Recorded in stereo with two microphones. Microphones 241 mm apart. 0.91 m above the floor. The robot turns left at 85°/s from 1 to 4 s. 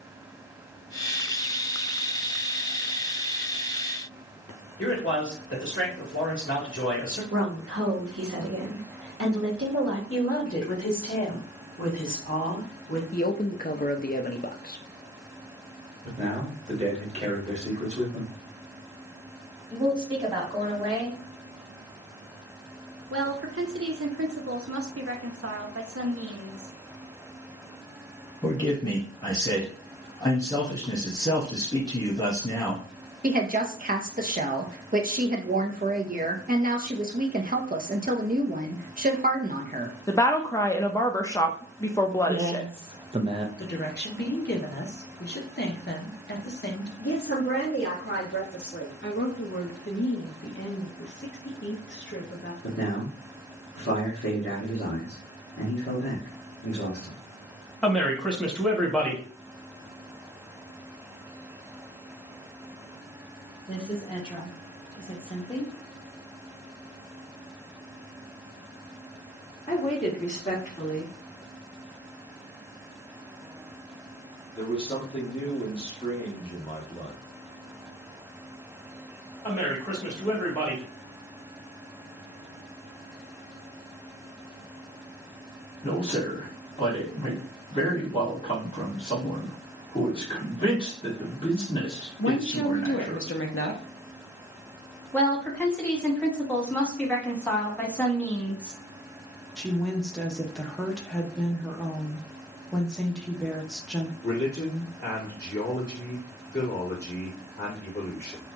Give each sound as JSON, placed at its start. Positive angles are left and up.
{"t": 4.8, "sound": "a man speaking", "side_deg": 55, "distance_m": 2.0}
{"t": 7.3, "sound": "a woman speaking", "side_deg": -65, "distance_m": 1.3}
{"t": 10.1, "sound": "a woman speaking", "side_deg": 60, "distance_m": 2.0}
{"t": 13.1, "sound": "a man speaking", "side_deg": 40, "distance_m": 0.5}
{"t": 16.0, "sound": "a man speaking", "side_deg": -30, "distance_m": 1.7}
{"t": 19.7, "sound": "a woman speaking", "side_deg": -20, "distance_m": 1.7}
{"t": 23.1, "sound": "a woman speaking", "side_deg": -65, "distance_m": 0.8}
{"t": 28.4, "sound": "a man speaking", "side_deg": 15, "distance_m": 1.1}
{"t": 33.2, "sound": "a woman speaking", "side_deg": -35, "distance_m": 0.7}
{"t": 40.1, "sound": "a woman speaking", "side_deg": 15, "distance_m": 0.6}
{"t": 42.3, "sound": "a man speaking", "side_deg": -20, "distance_m": 0.6}
{"t": 43.6, "sound": "a woman speaking", "side_deg": 45, "distance_m": 0.9}
{"t": 47.0, "sound": "a woman speaking", "side_deg": 50, "distance_m": 1.6}
{"t": 49.0, "sound": "a woman speaking", "side_deg": 50, "distance_m": 1.0}
{"t": 52.6, "sound": "a man speaking", "side_deg": 65, "distance_m": 1.4}
{"t": 57.8, "sound": "a man speaking", "side_deg": 5, "distance_m": 1.3}
{"t": 63.7, "sound": "a woman speaking", "side_deg": 20, "distance_m": 1.5}
{"t": 69.7, "sound": "a woman speaking", "side_deg": 30, "distance_m": 1.6}
{"t": 74.6, "sound": "a man speaking", "side_deg": 25, "distance_m": 1.3}
{"t": 79.4, "sound": "a man speaking", "side_deg": 30, "distance_m": 2.0}
{"t": 85.8, "sound": "a man speaking", "side_deg": 25, "distance_m": 2.0}
{"t": 92.2, "sound": "a woman speaking", "side_deg": 60, "distance_m": 0.9}
{"t": 95.1, "sound": "a woman speaking", "side_deg": 5, "distance_m": 1.2}
{"t": 99.6, "sound": "a woman speaking", "side_deg": 5, "distance_m": 0.9}
{"t": 104.2, "sound": "a man speaking", "side_deg": 40, "distance_m": 1.9}